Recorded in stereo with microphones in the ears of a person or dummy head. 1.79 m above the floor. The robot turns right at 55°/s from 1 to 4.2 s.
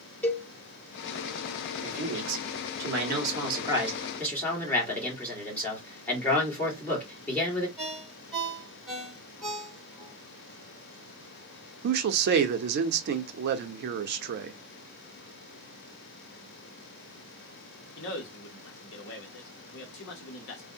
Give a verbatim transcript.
a few weeks, to my no small surprise, Mister Solomon Rappet again presented himself, and drawing forth the book, began with it. Who shall say that his instinct led him here astray? He knows we wouldn't let him get away with it. We have too much of an investment.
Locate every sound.
0.2 s a cowbell: 10° left (ahead or behind), 0.7 m
1.8 s a man speaking: 125° right, 1.9 m; by 7.7 s 5° left, 1.9 m
7.8 s a ringtone: centre (ahead or behind), 1.7 m
11.8 s a man speaking: 50° right (ahead or behind), 0.6 m
18.0 s a man speaking: 60° left (ahead or behind), 0.7 m